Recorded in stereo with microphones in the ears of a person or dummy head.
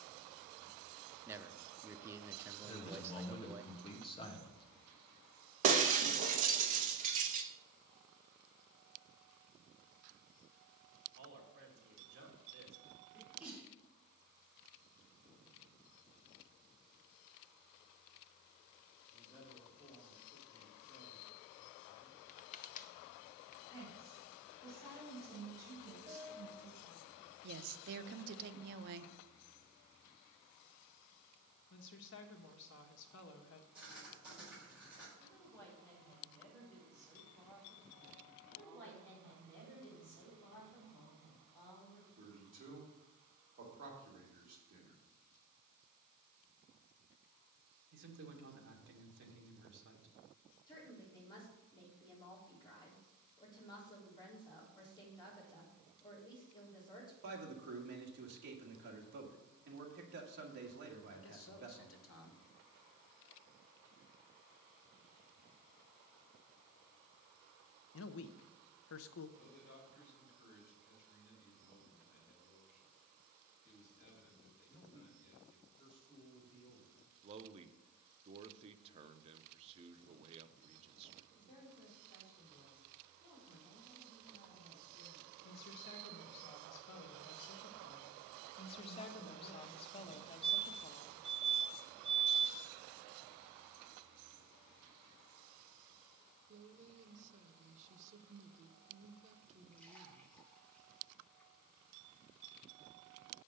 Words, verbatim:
Never. You repeat in a trembling voice like a boy. Complete silence. All our friends get jumped for this. Was that a reform that put me in film outside? Thanks. The sirens in the two gates connect each other. Yes, they are coming to take me away. When Sir Sagramore saw his fellow had... Little Whitehead had never been so far from home. Little Whitehead had never been so far from home in all of... thirty-two, a procurator's dinner. He simply went on acting and thinking in her sight. Certainly they must make the Amalfi drive, or Tommaso di Brenza, or Saint Agata, or at least Il Deserto. Five of the crew managed to escape in the cutter's boat, and were picked up some days later by a passing vessel. To Tom. In a week, her school... Though the doctors encouraged Katerina Ivanovna to head Russia, it was evident that they did not yet think her school would be over. Slowly, Dorothy turned and pursued her way up Regent Street. The very first question was, well, Graham, what have you thought of my experiment? When Sir Sagramore saw his fellow have such a fall... When Sir Sagramore saw his fellow have such a fall... Slowly and sadly she submitted and went back to her room.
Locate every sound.
1.3 s a man speaking: 10° right (ahead or behind), 0.6 m
2.6 s a man speaking: 30° left (ahead or behind), 1.4 m
5.6 s breaking glass: 45° right (ahead or behind), 0.8 m
11.2 s a man speaking: 60° right (ahead or behind), 2.5 m
13.1 s a sneeze: 10° right (ahead or behind), 3.5 m
19.1 s a man speaking: 25° left (ahead or behind), 3 m
22.3 s crushing: 45° left (ahead or behind), 0.6 m
23.7 s a woman speaking: 15° right (ahead or behind), 5 m
26.1 s a piano: 30° left (ahead or behind), 5.5 m
27.4 s a woman speaking: 60° right (ahead or behind), 0.7 m
31.7 s a woman speaking: 70° left (ahead or behind), 1.3 m
33.8 s writing: 10° right (ahead or behind), 4 m
35.2 s a woman speaking: 15° left (ahead or behind), 5 m
38.4 s a woman speaking: 15° left (ahead or behind), 5 m
42.2 s a man speaking: 45° right (ahead or behind), 3 m
47.9 s a man speaking: 60° right (ahead or behind), 1.8 m
50.7 s a woman speaking: 25° left (ahead or behind), 3.5 m
57.2 s a man speaking: 60° right (ahead or behind), 1.8 m
61.1 s a man speaking: 80° left, 1.6 m
67.9 s a man speaking: 70° left (ahead or behind), 0.6 m
69.4 s a man speaking: 50° left (ahead or behind), 3 m
74.7 s a man speaking: 25° left (ahead or behind), 3.5 m
77.2 s a man speaking: 30° right (ahead or behind), 0.6 m
81.3 s a woman speaking: 30° left (ahead or behind), 4 m
85.4 s a woman speaking: 55° left (ahead or behind), 1.3 m
88.6 s a woman speaking: 35° left (ahead or behind), 0.9 m
90.1 s a fire alarm: 60° right (ahead or behind), 3 m
96.5 s a woman speaking: 35° right (ahead or behind), 0.9 m
99.7 s a splash: 5° left (ahead or behind), 1.6 m